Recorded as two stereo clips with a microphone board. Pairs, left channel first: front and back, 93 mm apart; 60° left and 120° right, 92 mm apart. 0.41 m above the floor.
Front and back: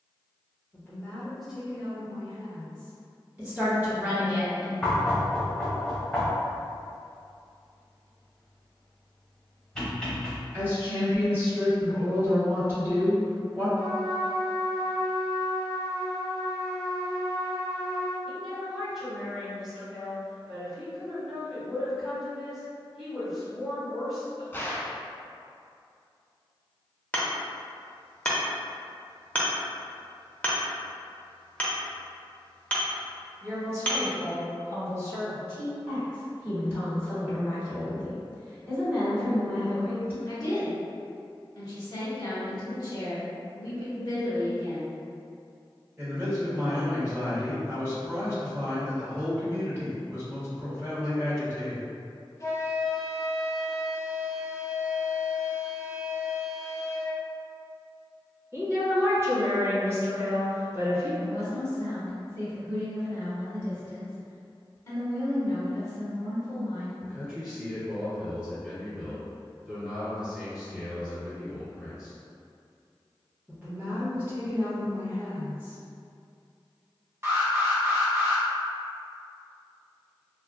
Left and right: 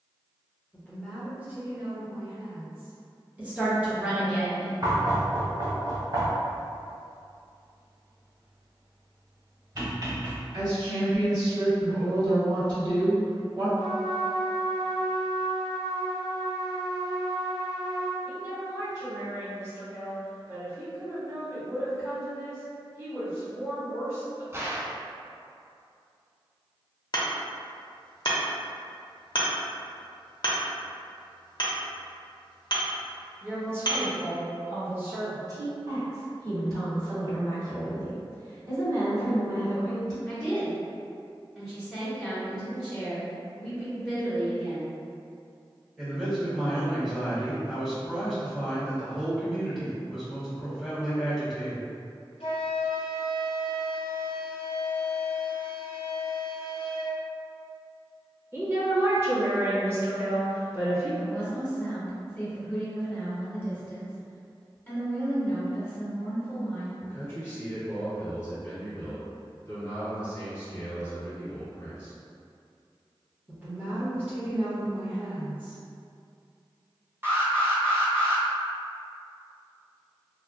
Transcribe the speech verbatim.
But the matter was taken out of my hands. It started to run again, and As champions strict and oiled are wont to do, while He never liked Cimmerian, Mister Hill, but if he could have known it would have come to this, he would have sworn worse. Your most faithful, humble servant. T X, he went on somewhat oracularly, is a man from whom I hope you'll... I did. And she sank down into the chair, weeping bitterly again. In the midst of my own anxiety, I was surprised to find that the whole community was most profoundly agitated. He never liked Cimmerian, Mister Hill, but if he... There was no sound save the hooting of an owl in the distance, and the wailing note of some mournful mine. The country-seat at Bald Hills had been rebuilt, though not on the same scale as under the old prince. But the matter was taken out of my hands.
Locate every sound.
0.7 s a woman speaking: 25° left, 1.0 m; by 3.0 s 125° right, 2 m
3.4 s a woman speaking: 155° right, 1.1 m
4.8 s knocking: 80° right, 1.2 m
10.5 s a woman speaking: 125° right, 1.7 m
13.8 s a trumpet: 90° right, 1.2 m
18.2 s a woman speaking: 100° right, 1.4 m
24.5 s a gunshot: 65° right, 0.5 m
27.1 s hammering: 70° left, 0.6 m
33.4 s a woman speaking: 160° right, 1.2 m
35.5 s a woman speaking: 125° right, 1.8 m
40.2 s a woman speaking: 15° right, 0.9 m
46.0 s a man speaking: 155° left, 1.0 m
52.4 s a flute: 55° left, 0.5 m
58.5 s a woman speaking: 150° right, 0.9 m
61.2 s a woman speaking: 15° left, 1.5 m
67.0 s a man speaking: 110° left, 1.6 m
73.5 s a woman speaking: 150° right, 1.0 m
77.2 s an alarm: 160° right, 0.8 m